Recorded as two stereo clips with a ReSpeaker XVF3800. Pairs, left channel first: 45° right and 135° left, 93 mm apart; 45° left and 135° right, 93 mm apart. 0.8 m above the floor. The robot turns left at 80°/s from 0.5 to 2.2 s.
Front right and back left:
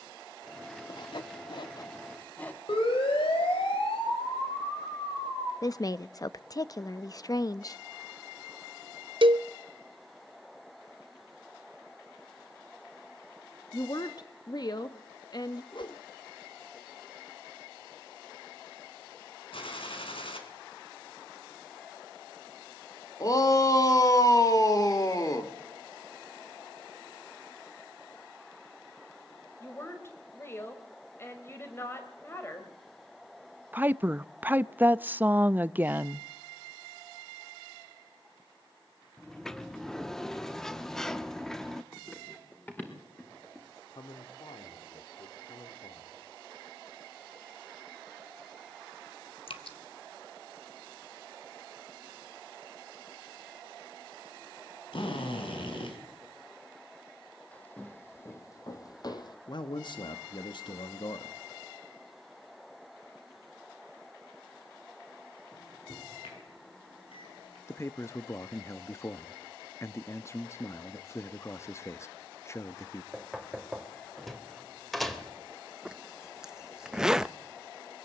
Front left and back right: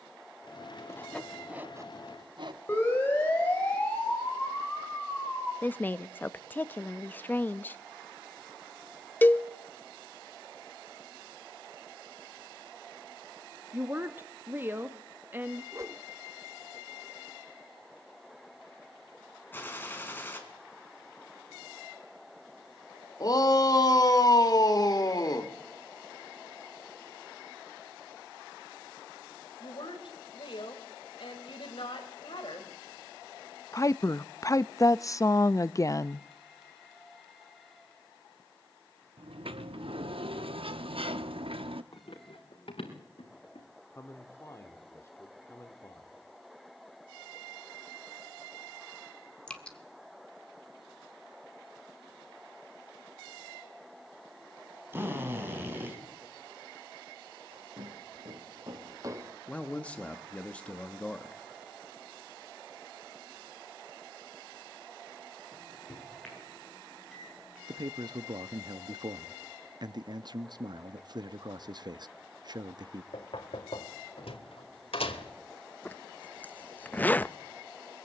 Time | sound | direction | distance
0.9 | sawing | 10° right | 1.1 m
2.7 | a siren | 20° right | 5.5 m
5.6 | a woman speaking | 20° right | 0.7 m
9.2 | a cowbell | 115° left | 0.7 m
13.7 | a woman speaking | 75° right | 1.1 m
15.7 | a whoosh | 80° right | 1.0 m
19.5 | a gunshot | 25° right | 3.5 m
23.2 | a shout | straight ahead | 2.5 m
29.6 | a woman speaking | 20° left | 4 m
33.7 | a woman speaking | 75° left | 0.5 m
39.2 | a sliding door | 130° right | 0.9 m
41.9 | running footsteps | 25° left | 5 m
43.9 | a man speaking | 15° right | 2.5 m
49.5 | dripping | 35° right | 1.9 m
54.9 | a drill | 70° right | 4 m
57.5 | footsteps | 120° right | 2 m
59.5 | a man speaking | 30° right | 1.4 m
65.5 | a microwave | 40° right | 8.5 m
67.7 | a man speaking | 100° right | 0.8 m
73.1 | knocking | 45° left | 2 m
75.8 | a zipper | 65° left | 0.6 m